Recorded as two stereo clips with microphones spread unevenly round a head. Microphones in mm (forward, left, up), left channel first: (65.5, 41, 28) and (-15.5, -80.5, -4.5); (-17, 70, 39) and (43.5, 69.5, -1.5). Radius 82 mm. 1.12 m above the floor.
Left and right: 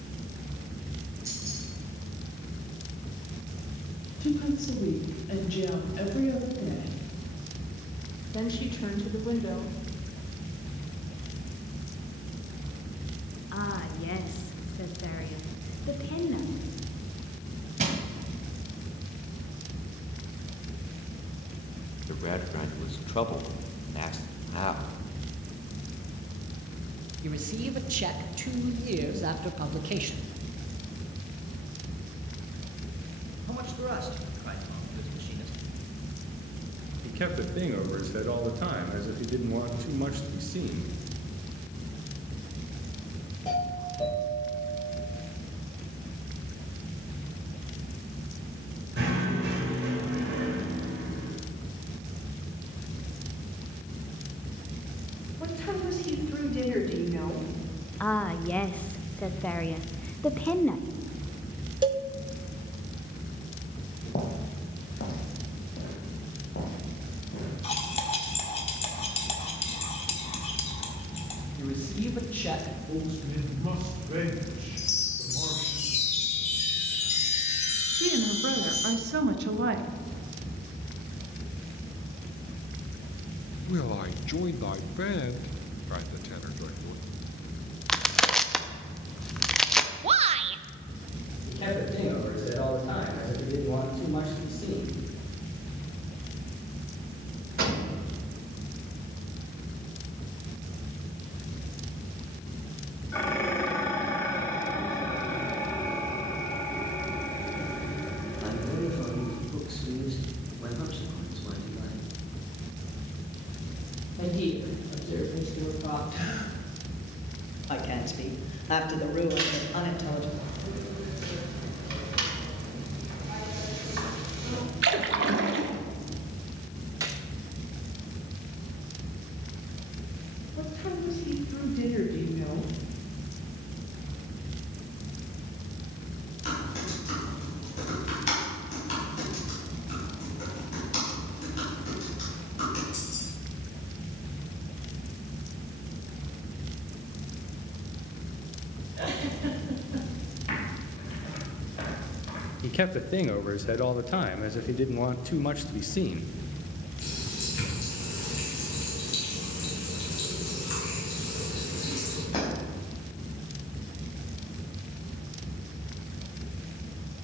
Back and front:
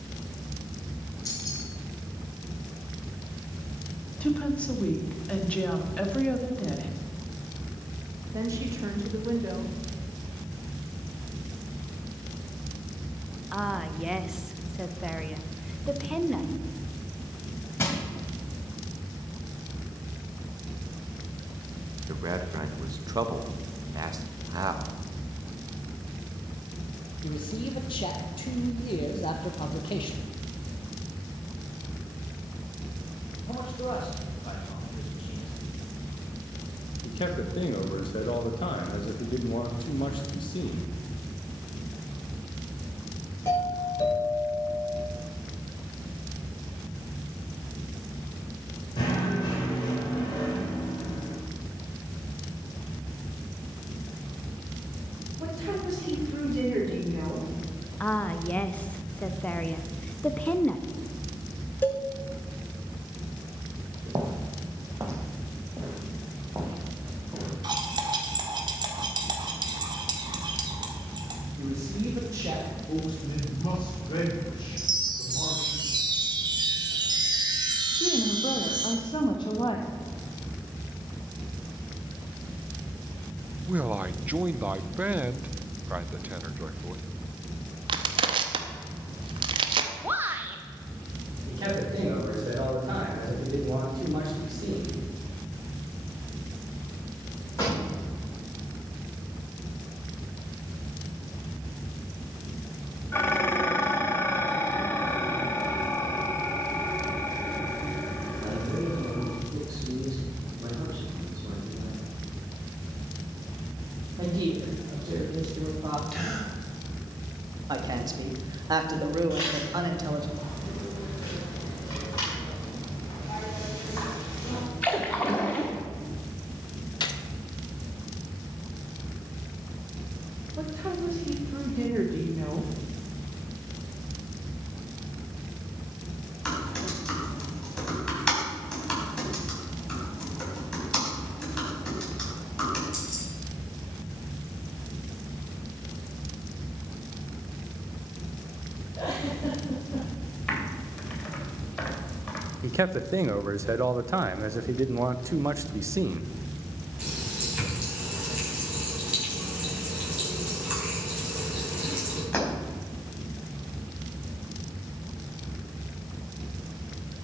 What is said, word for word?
Two pints a week and jam every other day. Then she turned to the window. Ah, yes, said Feria, the penknife. The red friend was troubled and asked how. You receive a check two years after publication. How much the rest? Cried Tom to his machinist. He kept the thing over his head all the time, as if he didn't want too much to be seen. What time was he through dinner, do you know? Ah, yes, said Feria, the penknife. You receive a check. Postman must vanish. The Martian. She and her brother are so much alike. Will I join thy band? Cried the tenor joyfully. Why? He kept the thing over his head all the time, as if he didn't want too much to be seen. By the way home, book sleeves, my harpsichord is winding by. My dear, observed Miss George Fox. I can't speak. After the ruins of unintelligible. What time was he through dinner, do you know? He kept the thing over his head all the time, as if he didn't want too much to be seen.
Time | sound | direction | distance
1.2 | keys jangling | 160° left | 3 m
4.2 | a woman speaking | 105° left | 1.9 m
8.3 | a woman speaking | 10° right | 1.6 m
13.5 | a woman speaking | 65° left | 1.0 m
17.8 | crushing | straight behind | 1.7 m
22.1 | a man speaking | straight ahead | 1.0 m
27.2 | a man speaking | 130° right | 0.9 m
33.5 | a man speaking | 130° right | 1.4 m
37.0 | a man speaking | 160° right | 1.0 m
43.5 | a doorbell | 125° left | 6 m
49.0 | knocking | 155° right | 2.5 m
55.4 | a woman speaking | 30° right | 5 m
58.0 | a woman speaking | 40° right | 0.5 m
61.8 | a cowbell | 90° right | 0.9 m
64.1 | footsteps | 45° left | 2 m
67.6 | cutlery clinking | 10° left | 1.8 m
71.6 | a man speaking | 25° right | 1.8 m
72.9 | a man speaking | 175° left | 4 m
74.8 | a chime | 15° left | 1.5 m
78.0 | a woman speaking | 120° right | 1.0 m
83.6 | a man speaking | 45° left | 0.5 m
87.9 | crushing | 25° right | 0.7 m
90.0 | a shout | 75° right | 0.6 m
91.5 | a man speaking | 5° right | 3.5 m
97.6 | a pop | 105° right | 5 m
103.1 | dishes clattering | 130° left | 1.4 m
108.4 | a man speaking | 30° right | 2.5 m
114.2 | a woman speaking | 10° left | 2 m
116.1 | a gasp | 100° left | 3 m
117.7 | a woman speaking | 10° left | 1.4 m
119.3 | dishes clattering | 110° right | 5.5 m
124.8 | a splash | 145° right | 0.9 m
127.0 | a gunshot | 165° left | 0.7 m
130.6 | a woman speaking | 25° left | 1.3 m
136.4 | typing on a keyboard | 105° left | 4.5 m
142.9 | keys jangling | 85° left | 5 m
149.0 | a giggle | 115° right | 2.5 m
150.5 | typing on a keyboard | 110° left | 3.5 m
152.6 | a man speaking | 15° left | 0.6 m
157.0 | a running tap | 75° left | 5 m
162.3 | breaking glass | 115° left | 5.5 m